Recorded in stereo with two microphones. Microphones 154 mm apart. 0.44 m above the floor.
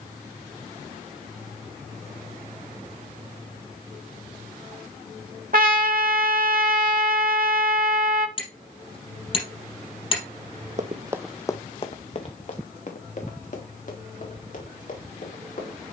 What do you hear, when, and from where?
5.5 s a trumpet: 70° right (ahead or behind), 0.9 m
8.4 s hammering: 35° left (ahead or behind), 4 m
10.8 s running footsteps: 55° right (ahead or behind), 0.7 m; by 15.9 s 65° left (ahead or behind), 6.5 m